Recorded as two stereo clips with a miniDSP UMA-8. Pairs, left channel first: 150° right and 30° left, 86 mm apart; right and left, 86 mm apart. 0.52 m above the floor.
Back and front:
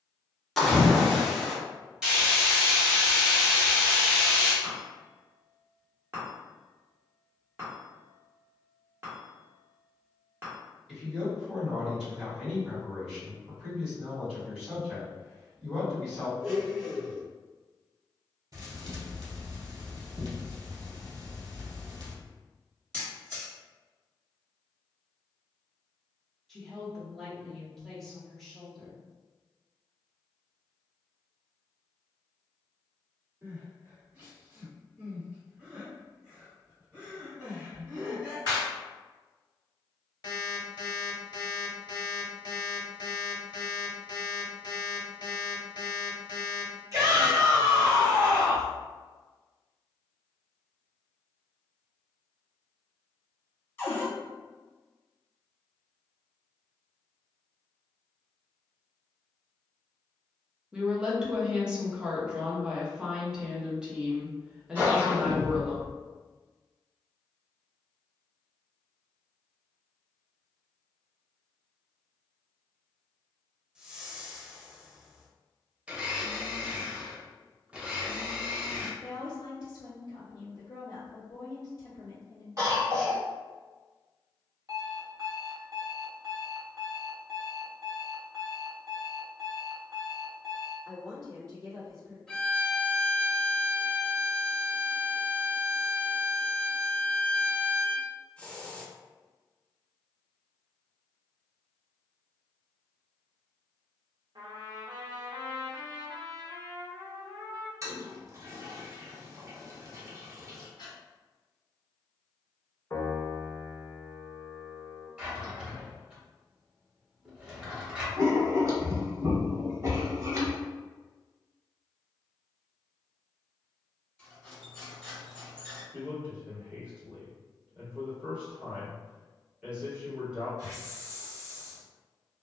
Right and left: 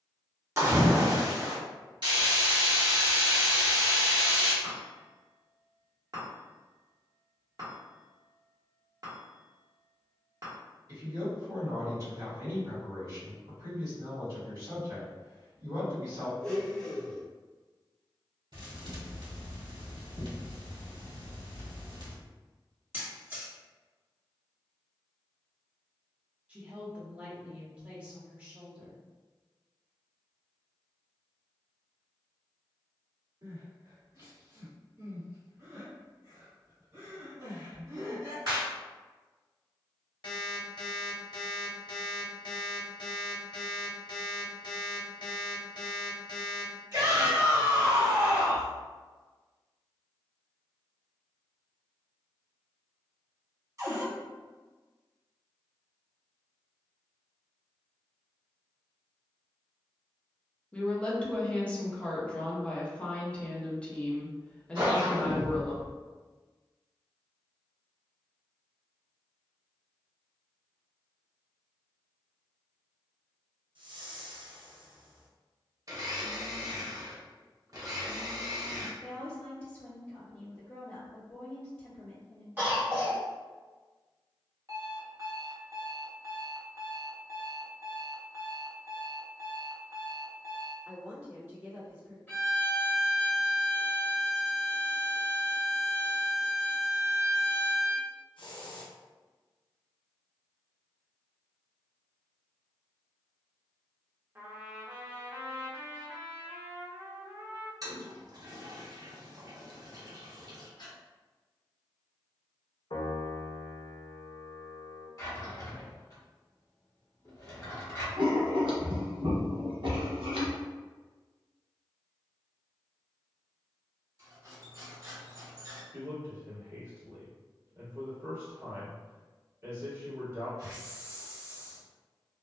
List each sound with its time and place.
0.6 s a splash: 125° left, 0.8 m
2.0 s frying: 110° left, 1.4 m
4.6 s a chime: 80° left, 1.4 m
10.9 s a man speaking: 110° left, 1.7 m
16.4 s a blender: 25° right, 1.5 m
18.5 s a thud: 70° left, 1.4 m
22.9 s a camera shutter: 140° left, 1.5 m
26.5 s a woman speaking: 130° left, 0.9 m
33.4 s crying: 100° left, 1.7 m
38.5 s a clap: 65° left, 1.7 m
40.2 s an alarm clock: 115° right, 0.8 m
46.9 s a shout: 65° left, 1.7 m
53.8 s a cupboard door: 140° left, 0.7 m
60.7 s a woman speaking: 35° right, 0.6 m
64.8 s a whoosh: 90° left, 1.5 m
73.8 s a whoosh: 110° left, 0.5 m
75.9 s a blender: 100° left, 0.6 m
79.0 s a woman speaking: 145° right, 0.8 m
82.6 s a cough: 40° left, 1.5 m
84.7 s an alarm clock: 55° left, 0.6 m
90.8 s a woman speaking: 40° left, 1.5 m
92.3 s a violin: 70° right, 1.4 m
98.4 s a hiss: 75° right, 0.5 m
104.3 s a trumpet: 35° left, 0.6 m
107.8 s a toilet flushing: 70° left, 0.6 m
110.8 s breathing: 120° right, 0.7 m
112.9 s a piano: 95° right, 0.5 m
115.2 s a drawer: 45° right, 0.9 m
118.2 s writing: 80° left, 0.7 m
124.2 s cutlery clinking: 135° left, 1.3 m
125.9 s a man speaking: 95° left, 1.5 m
130.6 s a hiss: 70° left, 1.7 m